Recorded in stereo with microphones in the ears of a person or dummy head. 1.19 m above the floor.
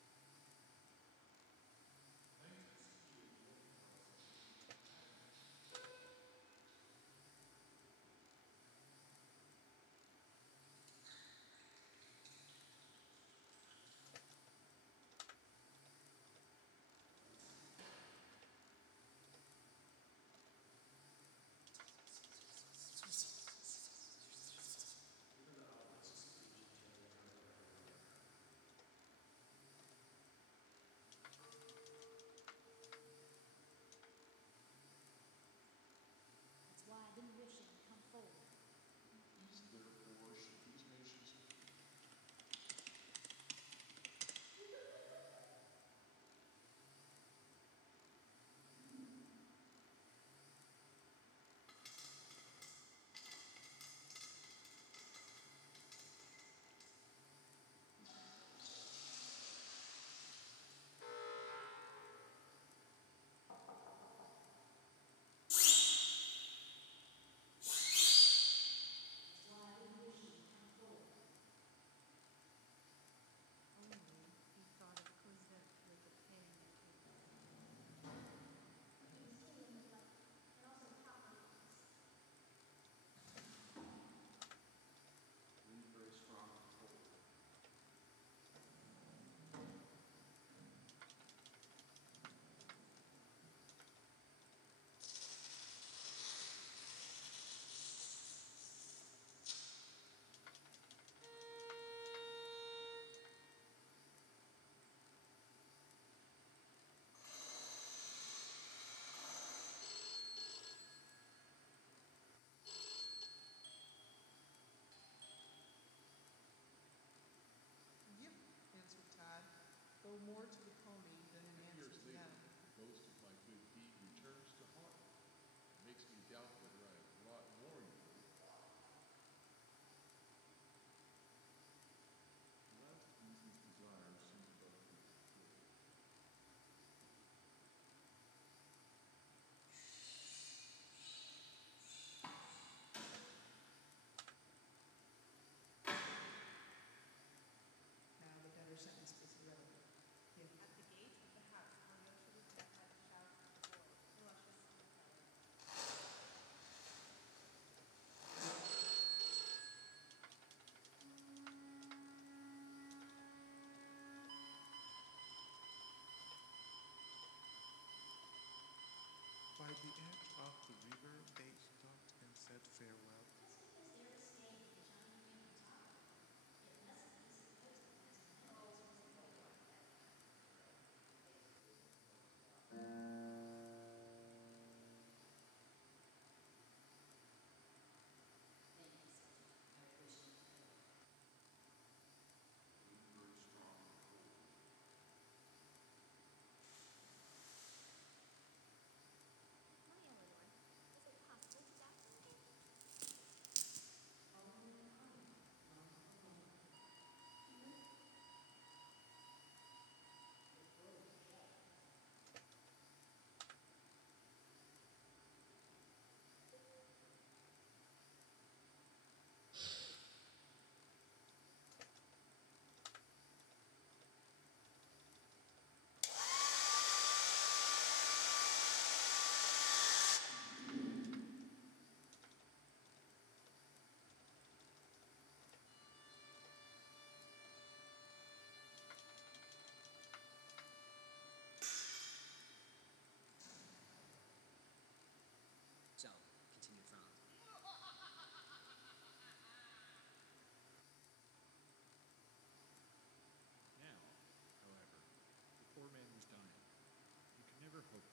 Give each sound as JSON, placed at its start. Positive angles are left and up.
{"t": 2.3, "sound": "a man speaking", "side_deg": -60, "distance_m": 5.5}
{"t": 4.2, "sound": "a gunshot", "side_deg": -65, "distance_m": 6.5}
{"t": 5.7, "sound": "a piano", "side_deg": 40, "distance_m": 6.5}
{"t": 10.6, "sound": "chewing", "side_deg": -45, "distance_m": 4.5}
{"t": 17.1, "sound": "a drawer", "side_deg": -70, "distance_m": 4.5}
{"t": 21.7, "sound": "whispering", "side_deg": -40, "distance_m": 0.6}
{"t": 25.4, "sound": "a man speaking", "side_deg": 75, "distance_m": 4.5}
{"t": 31.4, "sound": "a clink", "side_deg": 45, "distance_m": 3.5}
{"t": 36.7, "sound": "a woman speaking", "side_deg": -40, "distance_m": 1.1}
{"t": 39.0, "sound": "a man speaking", "side_deg": 25, "distance_m": 1.9}
{"t": 41.5, "sound": "writing", "side_deg": -30, "distance_m": 0.5}
{"t": 44.6, "sound": "a giggle", "side_deg": -80, "distance_m": 5.5}
{"t": 48.5, "sound": "a whoosh", "side_deg": -65, "distance_m": 5.5}
{"t": 51.7, "sound": "a pop", "side_deg": 0, "distance_m": 1.9}
{"t": 58.0, "sound": "a toilet flushing", "side_deg": 60, "distance_m": 4.0}
{"t": 61.0, "sound": "an alarm", "side_deg": 60, "distance_m": 1.9}
{"t": 63.5, "sound": "knocking", "side_deg": 80, "distance_m": 1.8}
{"t": 65.5, "sound": "a siren", "side_deg": 75, "distance_m": 2.0}
{"t": 69.2, "sound": "a woman speaking", "side_deg": -80, "distance_m": 3.5}
{"t": 73.8, "sound": "a woman speaking", "side_deg": -70, "distance_m": 0.9}
{"t": 77.0, "sound": "a sliding door", "side_deg": 75, "distance_m": 6.5}
{"t": 79.1, "sound": "a woman speaking", "side_deg": -20, "distance_m": 4.0}
{"t": 83.2, "sound": "a drawer", "side_deg": 10, "distance_m": 5.0}
{"t": 85.6, "sound": "a man speaking", "side_deg": -30, "distance_m": 2.0}
{"t": 88.5, "sound": "a sliding door", "side_deg": -65, "distance_m": 0.9}
{"t": 95.0, "sound": "tearing paper", "side_deg": 35, "distance_m": 2.0}
{"t": 101.2, "sound": "a violin", "side_deg": -10, "distance_m": 0.7}
{"t": 107.1, "sound": "hammering", "side_deg": 20, "distance_m": 5.5}
{"t": 109.8, "sound": "a phone ringing", "side_deg": 30, "distance_m": 0.6}
{"t": 113.4, "sound": "a doorbell", "side_deg": -20, "distance_m": 1.9}
{"t": 118.1, "sound": "a woman speaking", "side_deg": 15, "distance_m": 1.2}
{"t": 121.6, "sound": "a man speaking", "side_deg": -10, "distance_m": 1.4}
{"t": 128.3, "sound": "laughter", "side_deg": -45, "distance_m": 5.0}
{"t": 132.7, "sound": "a man speaking", "side_deg": -60, "distance_m": 1.6}
{"t": 139.7, "sound": "a bird", "side_deg": 45, "distance_m": 5.0}
{"t": 142.2, "sound": "a door slam", "side_deg": 10, "distance_m": 1.5}
{"t": 148.2, "sound": "a man speaking", "side_deg": 55, "distance_m": 1.6}
{"t": 150.6, "sound": "a woman speaking", "side_deg": 40, "distance_m": 1.4}
{"t": 155.6, "sound": "a zipper", "side_deg": 60, "distance_m": 2.0}
{"t": 158.6, "sound": "a phone ringing", "side_deg": -40, "distance_m": 0.6}
{"t": 161.0, "sound": "a flute", "side_deg": -85, "distance_m": 6.0}
{"t": 164.3, "sound": "an alarm clock", "side_deg": -65, "distance_m": 1.2}
{"t": 169.6, "sound": "a man speaking", "side_deg": 55, "distance_m": 0.6}
{"t": 173.4, "sound": "a woman speaking", "side_deg": 70, "distance_m": 5.5}
{"t": 178.4, "sound": "a woman speaking", "side_deg": 10, "distance_m": 4.0}
{"t": 182.7, "sound": "a guitar", "side_deg": 80, "distance_m": 4.0}
{"t": 188.8, "sound": "a woman speaking", "side_deg": -50, "distance_m": 3.0}
{"t": 192.8, "sound": "a man speaking", "side_deg": -75, "distance_m": 1.9}
{"t": 196.6, "sound": "a splash", "side_deg": 40, "distance_m": 5.0}
{"t": 199.9, "sound": "a woman speaking", "side_deg": -70, "distance_m": 0.8}
{"t": 201.4, "sound": "tearing paper", "side_deg": -20, "distance_m": 0.6}
{"t": 204.3, "sound": "a woman speaking", "side_deg": -85, "distance_m": 3.0}
{"t": 206.7, "sound": "an alarm clock", "side_deg": -65, "distance_m": 2.0}
{"t": 210.5, "sound": "a man speaking", "side_deg": 25, "distance_m": 5.0}
{"t": 216.5, "sound": "a cowbell", "side_deg": 30, "distance_m": 2.5}
{"t": 219.5, "sound": "breathing", "side_deg": -25, "distance_m": 0.7}
{"t": 226.0, "sound": "a hair dryer", "side_deg": 70, "distance_m": 0.8}
{"t": 230.3, "sound": "a whoosh", "side_deg": -25, "distance_m": 3.5}
{"t": 235.7, "sound": "a violin", "side_deg": 55, "distance_m": 5.5}
{"t": 241.6, "sound": "breaking glass", "side_deg": -40, "distance_m": 1.3}
{"t": 243.4, "sound": "an explosion", "side_deg": 15, "distance_m": 1.2}
{"t": 246.0, "sound": "a man speaking", "side_deg": -65, "distance_m": 0.6}
{"t": 247.3, "sound": "laughter", "side_deg": 5, "distance_m": 1.1}
{"t": 253.8, "sound": "a man speaking", "side_deg": -65, "distance_m": 0.6}